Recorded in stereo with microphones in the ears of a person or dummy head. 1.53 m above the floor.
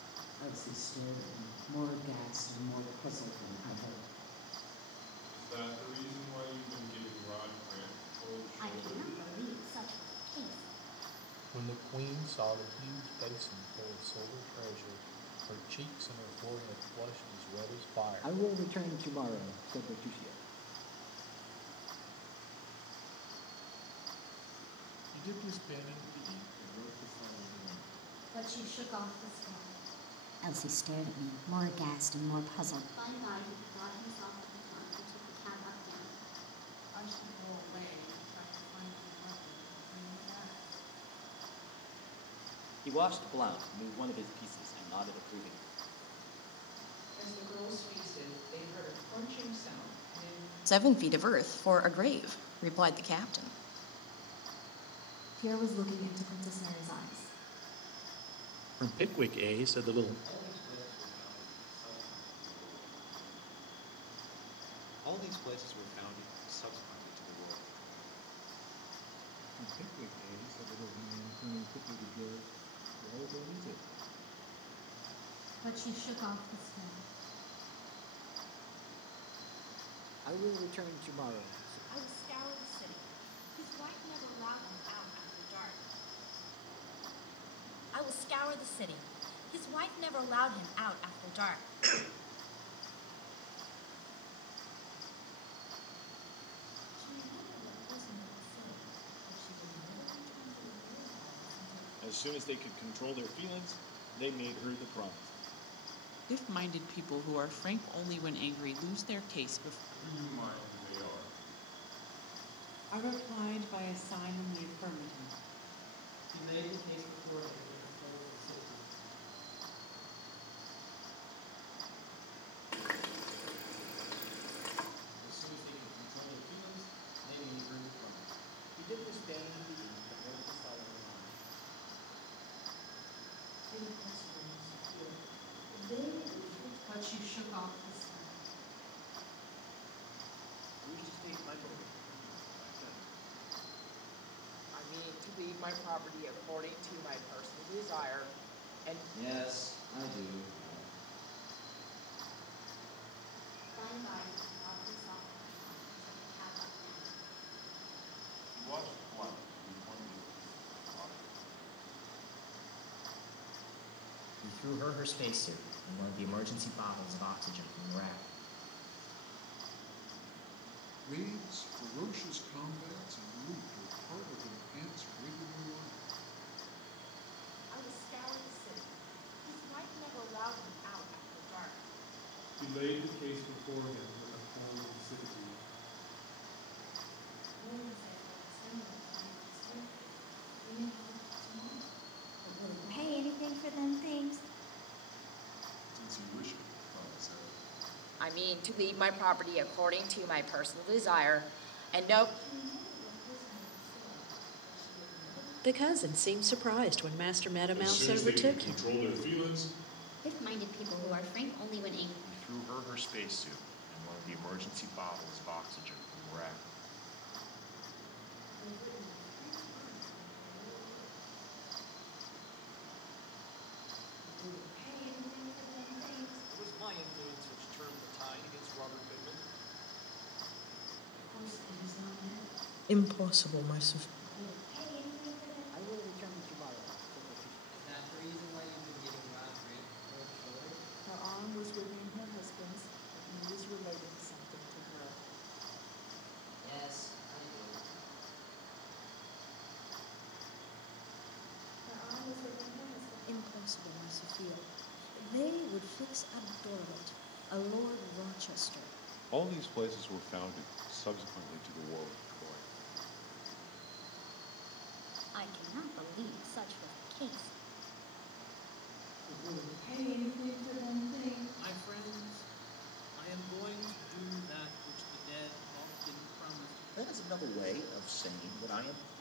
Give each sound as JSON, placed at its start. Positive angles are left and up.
{"t": 0.4, "sound": "a woman speaking", "side_deg": 60, "distance_m": 1.6}
{"t": 5.3, "sound": "a man speaking", "side_deg": 0, "distance_m": 5.0}
{"t": 8.6, "sound": "a woman speaking", "side_deg": -15, "distance_m": 3.0}
{"t": 11.5, "sound": "a man speaking", "side_deg": -40, "distance_m": 0.7}
{"t": 18.2, "sound": "a man speaking", "side_deg": 10, "distance_m": 0.8}
{"t": 25.1, "sound": "a man speaking", "side_deg": 85, "distance_m": 2.0}
{"t": 28.3, "sound": "a woman speaking", "side_deg": -15, "distance_m": 8.5}
{"t": 30.4, "sound": "a woman speaking", "side_deg": -70, "distance_m": 0.8}
{"t": 33.0, "sound": "a woman speaking", "side_deg": 85, "distance_m": 5.0}
{"t": 36.9, "sound": "a woman speaking", "side_deg": 75, "distance_m": 4.0}
{"t": 42.9, "sound": "a man speaking", "side_deg": 40, "distance_m": 1.1}
{"t": 47.1, "sound": "a woman speaking", "side_deg": 15, "distance_m": 6.5}
{"t": 50.7, "sound": "a woman speaking", "side_deg": 75, "distance_m": 0.6}
{"t": 55.4, "sound": "a woman speaking", "side_deg": 15, "distance_m": 1.3}
{"t": 58.8, "sound": "a man speaking", "side_deg": -55, "distance_m": 0.5}
{"t": 60.2, "sound": "a man speaking", "side_deg": -5, "distance_m": 7.5}
{"t": 65.0, "sound": "a man speaking", "side_deg": 80, "distance_m": 1.0}
{"t": 69.6, "sound": "a man speaking", "side_deg": -45, "distance_m": 1.1}
{"t": 75.6, "sound": "a woman speaking", "side_deg": 75, "distance_m": 1.4}
{"t": 80.2, "sound": "a man speaking", "side_deg": -65, "distance_m": 0.5}
{"t": 81.9, "sound": "a woman speaking", "side_deg": 45, "distance_m": 2.5}
{"t": 87.9, "sound": "a woman speaking", "side_deg": 65, "distance_m": 1.0}
{"t": 91.8, "sound": "a cough", "side_deg": -45, "distance_m": 0.9}
{"t": 97.0, "sound": "a woman speaking", "side_deg": 75, "distance_m": 2.5}
{"t": 102.0, "sound": "a man speaking", "side_deg": 35, "distance_m": 0.8}
{"t": 106.3, "sound": "a woman speaking", "side_deg": 75, "distance_m": 0.5}
{"t": 109.9, "sound": "a man speaking", "side_deg": 75, "distance_m": 3.5}
{"t": 112.9, "sound": "a woman speaking", "side_deg": 40, "distance_m": 2.5}
{"t": 116.3, "sound": "a man speaking", "side_deg": 85, "distance_m": 4.0}
{"t": 122.7, "sound": "a running tap", "side_deg": 15, "distance_m": 1.0}
{"t": 125.2, "sound": "a man speaking", "side_deg": 75, "distance_m": 1.9}
{"t": 128.8, "sound": "a man speaking", "side_deg": 10, "distance_m": 3.0}
{"t": 133.7, "sound": "a woman speaking", "side_deg": 15, "distance_m": 9.5}
{"t": 136.9, "sound": "a woman speaking", "side_deg": -5, "distance_m": 8.5}
{"t": 140.8, "sound": "a man speaking", "side_deg": 15, "distance_m": 2.5}
{"t": 144.7, "sound": "a woman speaking", "side_deg": -15, "distance_m": 1.1}
{"t": 149.1, "sound": "a man speaking", "side_deg": -20, "distance_m": 3.5}
{"t": 153.8, "sound": "a woman speaking", "side_deg": 15, "distance_m": 5.5}
{"t": 158.6, "sound": "a man speaking", "side_deg": -5, "distance_m": 3.5}
{"t": 164.4, "sound": "a man speaking", "side_deg": 80, "distance_m": 1.1}
{"t": 171.1, "sound": "a man speaking", "side_deg": -25, "distance_m": 1.9}
{"t": 177.7, "sound": "a woman speaking", "side_deg": 10, "distance_m": 3.0}
{"t": 182.6, "sound": "a man speaking", "side_deg": 55, "distance_m": 2.0}
{"t": 187.6, "sound": "a woman speaking", "side_deg": 20, "distance_m": 5.5}
{"t": 192.4, "sound": "a woman speaking", "side_deg": 45, "distance_m": 3.0}
{"t": 195.9, "sound": "a man speaking", "side_deg": 80, "distance_m": 2.5}
{"t": 198.2, "sound": "a woman speaking", "side_deg": -60, "distance_m": 0.6}
{"t": 202.3, "sound": "a woman speaking", "side_deg": 25, "distance_m": 6.5}
{"t": 205.6, "sound": "a woman speaking", "side_deg": -45, "distance_m": 0.6}
{"t": 207.7, "sound": "a man speaking", "side_deg": 55, "distance_m": 5.0}
{"t": 210.2, "sound": "a woman speaking", "side_deg": 60, "distance_m": 1.9}
{"t": 212.2, "sound": "a man speaking", "side_deg": 5, "distance_m": 1.0}
{"t": 218.6, "sound": "a woman speaking", "side_deg": 65, "distance_m": 3.5}
{"t": 224.2, "sound": "a woman speaking", "side_deg": 5, "distance_m": 9.5}
{"t": 226.5, "sound": "a man speaking", "side_deg": 0, "distance_m": 2.0}
{"t": 231.2, "sound": "a man speaking", "side_deg": 30, "distance_m": 5.0}
{"t": 232.9, "sound": "a woman speaking", "side_deg": 65, "distance_m": 0.8}
{"t": 234.2, "sound": "a woman speaking", "side_deg": 0, "distance_m": 9.0}
{"t": 235.7, "sound": "a man speaking", "side_deg": -5, "distance_m": 1.1}
{"t": 237.7, "sound": "a man speaking", "side_deg": -10, "distance_m": 8.0}
{"t": 241.1, "sound": "a woman speaking", "side_deg": 30, "distance_m": 1.4}
{"t": 246.6, "sound": "a man speaking", "side_deg": 10, "distance_m": 7.0}
{"t": 251.9, "sound": "a woman speaking", "side_deg": 30, "distance_m": 5.5}
{"t": 253.3, "sound": "a woman speaking", "side_deg": 85, "distance_m": 0.7}
{"t": 259.3, "sound": "a man speaking", "side_deg": 30, "distance_m": 0.6}
{"t": 265.3, "sound": "a woman speaking", "side_deg": -75, "distance_m": 0.6}
{"t": 269.3, "sound": "a woman speaking", "side_deg": 25, "distance_m": 3.5}
{"t": 271.6, "sound": "a man speaking", "side_deg": 65, "distance_m": 1.3}
{"t": 277.0, "sound": "a man speaking", "side_deg": 40, "distance_m": 1.3}